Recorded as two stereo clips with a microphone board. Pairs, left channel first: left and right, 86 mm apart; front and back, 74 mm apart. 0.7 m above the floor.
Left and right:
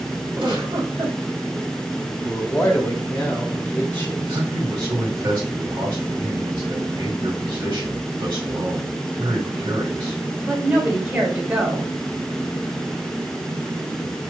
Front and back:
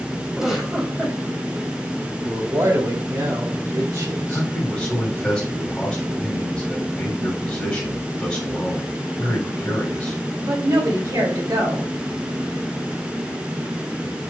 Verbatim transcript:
We're wide awake now. With so many tests in the hospital meetings that made their position, thus all very precarious. But nobody cared to go.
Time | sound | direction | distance
0.4 | a giggle | 100° right | 1.6 m
2.2 | a man speaking | 155° left | 2.0 m
4.2 | a man speaking | 70° right | 1.7 m
10.3 | a woman speaking | 165° right | 2 m